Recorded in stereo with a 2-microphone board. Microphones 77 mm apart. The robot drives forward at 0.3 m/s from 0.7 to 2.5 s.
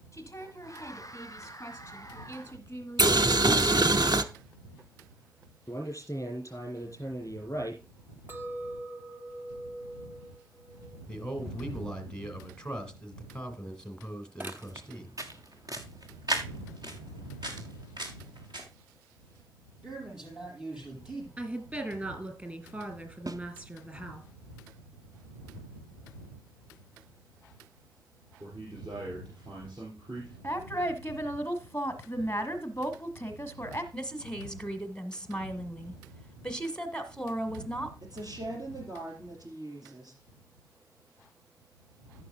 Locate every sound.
0.1 s a woman speaking: 35° left (ahead or behind), 2 m; by 3.2 s 30° left (ahead or behind), 2.5 m
3.0 s boiling: 65° right (ahead or behind), 0.7 m
5.7 s a man speaking: 40° left (ahead or behind), 3.5 m
8.3 s a clink: 25° right (ahead or behind), 0.7 m
11.1 s a man speaking: 10° left (ahead or behind), 1.7 m
14.4 s footsteps: 25° right (ahead or behind), 1.1 m; by 18.6 s 75° right (ahead or behind), 3.5 m
19.8 s a man speaking: 10° right (ahead or behind), 6.5 m
21.4 s a woman speaking: 25° right (ahead or behind), 2.0 m
23.3 s a snare drum: 55° right (ahead or behind), 0.6 m
28.4 s a man speaking: 75° right (ahead or behind), 3.5 m
30.4 s a woman speaking: 30° left (ahead or behind), 1.3 m
33.9 s a woman speaking: 10° left (ahead or behind), 1.3 m
38.0 s a woman speaking: 60° right (ahead or behind), 4 m